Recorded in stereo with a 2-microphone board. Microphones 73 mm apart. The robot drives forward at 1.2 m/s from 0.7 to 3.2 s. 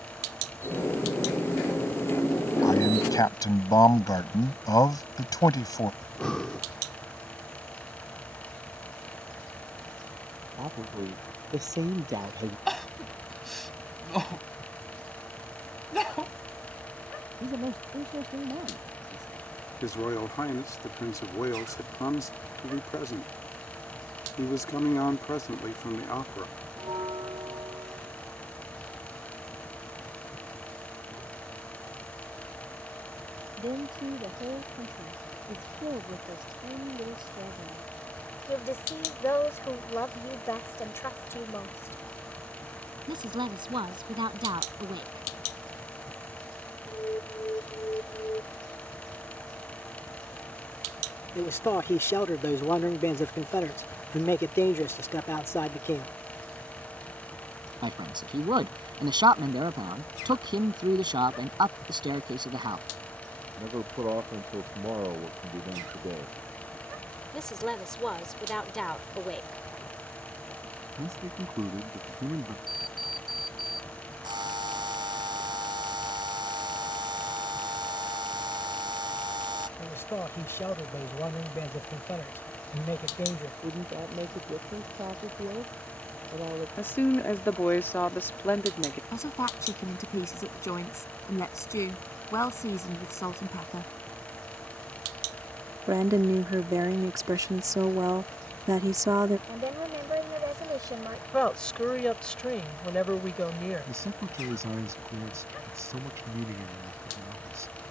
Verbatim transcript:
I am Captain Baumgarten of the twenty-fourth. Probably the same dad hate. No. No. He's the most interesting man, he said. His Royal Highness, the Prince of Wales, had promised to be present. He was coming on presently from the opera. Then, too, the whole country is filled with those tiny little strawberries. You'll deceive those who love you best and trust you most. Missus Levis was, without doubt, awake. It was thought he sheltered those wandering bands of Confederates who make it dangerous to step outside the camp. My friend said he would, and the shopman thereupon took him through the shop and up the staircase of the house. Never put off until tomorrow what can be done today. Missus Levis was, without doubt, awake. Hence they concluded that the human... It was thought he sheltered those wandering bands of Confederates and make it dangerous. Wouldn't that make a difference, Copperfield? As soon as the boys saw the splendid naked... Cut a fat chicken into pieces at the joints and let stew, well seasoned with salt and pepper. Brandon knew her varying expressions so well that he saw that... And then remembering your resolution, Mark... Well, scurry upstream whenever we go near. The secretary's eyes glanced with so much meaning in them at the office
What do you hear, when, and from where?
2.6 s a man speaking: 50° left (ahead or behind); by 5.9 s 55° left (ahead or behind)
6.0 s breathing: 10° left (ahead or behind)
10.6 s a woman speaking: 50° right (ahead or behind)
12.7 s crying: 5° left (ahead or behind)
17.4 s a man speaking: 60° right (ahead or behind)
19.8 s a man speaking: 45° left (ahead or behind)
26.8 s a bell: 85° right
33.6 s a woman speaking: 85° right
38.5 s a woman speaking: 35° left (ahead or behind)
43.1 s a woman speaking: 80° right
46.9 s an alarm: 50° left (ahead or behind)
51.4 s a man speaking: 35° left (ahead or behind)
57.8 s a man speaking: 75° right (ahead or behind)
63.6 s a man speaking: 45° right (ahead or behind)
67.3 s a woman speaking: 5° left (ahead or behind)
71.0 s a man speaking: 35° right (ahead or behind)
72.7 s an alarm clock: 90° right
74.2 s a buzzer: 75° right (ahead or behind)
79.8 s a man speaking: 30° left (ahead or behind)
83.6 s a woman speaking: 50° right (ahead or behind)
86.8 s a woman speaking: 25° left (ahead or behind)
89.1 s a woman speaking: 40° left (ahead or behind)
95.9 s a woman speaking: 45° right (ahead or behind)
99.5 s a woman speaking: 55° right (ahead or behind)
101.3 s a woman speaking: 10° left (ahead or behind)
103.9 s a man speaking: 40° right (ahead or behind)